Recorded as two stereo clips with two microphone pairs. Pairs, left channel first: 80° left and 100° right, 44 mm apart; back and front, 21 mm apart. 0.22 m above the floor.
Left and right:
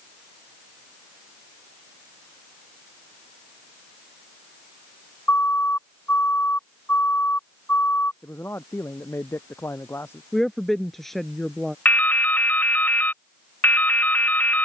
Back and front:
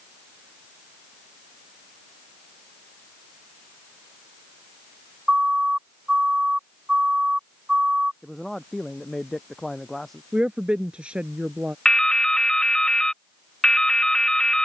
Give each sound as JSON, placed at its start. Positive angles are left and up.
{"t": 5.3, "sound": "a siren", "azimuth_deg": 50}
{"t": 8.2, "sound": "a man speaking", "azimuth_deg": 105}
{"t": 10.3, "sound": "a woman speaking", "azimuth_deg": 0}
{"t": 11.8, "sound": "dripping", "azimuth_deg": 130}